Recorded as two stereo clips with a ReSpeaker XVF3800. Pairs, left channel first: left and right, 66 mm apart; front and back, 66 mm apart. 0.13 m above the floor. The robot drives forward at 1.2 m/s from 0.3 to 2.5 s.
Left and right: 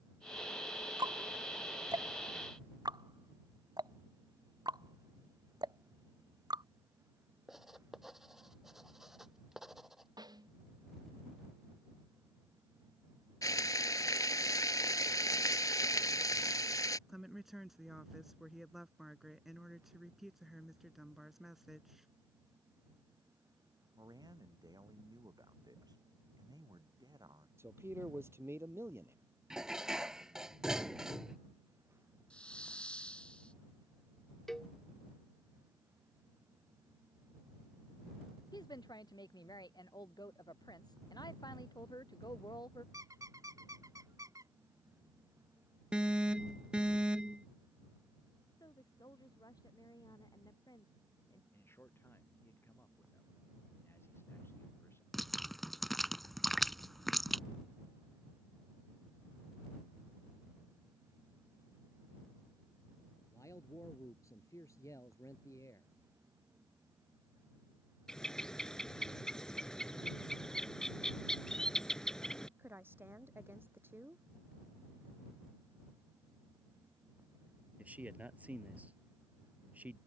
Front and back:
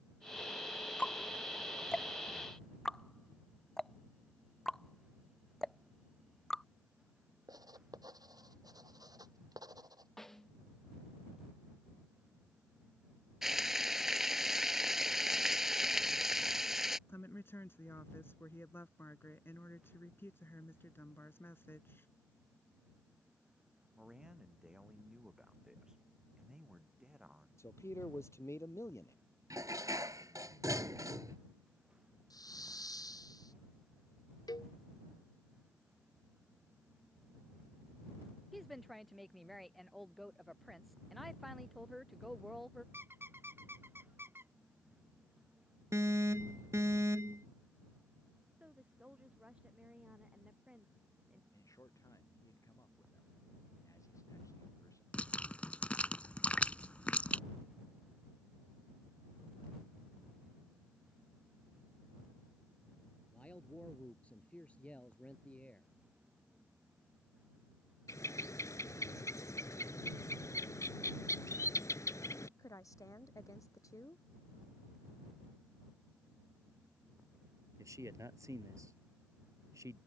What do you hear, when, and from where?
1.0 s ticking: 70° right; by 6.7 s 85° right
7.5 s writing: 175° right
10.2 s a snare drum: 85° right
13.4 s frying: 95° left
17.1 s a woman speaking: 10° right
23.9 s a man speaking: 100° right
27.6 s a man speaking: 40° right
29.5 s dishes clattering: 170° right
32.3 s a hiss: 15° left
34.5 s a cowbell: 5° left
38.5 s a woman speaking: 90° left
42.9 s a squeak: 125° right
45.9 s an alarm: 160° right
48.6 s a woman speaking: 105° left
51.5 s a man speaking: 35° left
55.1 s dripping: 5° left
63.3 s a man speaking: 65° left
68.1 s a bird: 10° left
72.6 s a woman speaking: 35° right
77.8 s a man speaking: 155° right